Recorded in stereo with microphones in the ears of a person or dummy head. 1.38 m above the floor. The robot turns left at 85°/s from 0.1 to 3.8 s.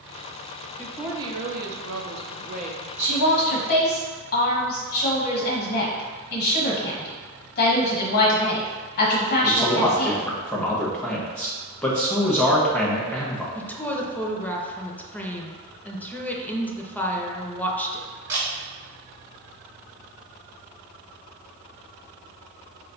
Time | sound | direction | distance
0.8 | a woman speaking | 15° left | 0.7 m
3.0 | a woman speaking | 130° left | 1.1 m
9.4 | a man speaking | 5° left (ahead or behind) | 0.7 m
13.6 | a woman speaking | 10° left (ahead or behind) | 0.5 m
18.3 | a camera shutter | 20° right (ahead or behind) | 1.1 m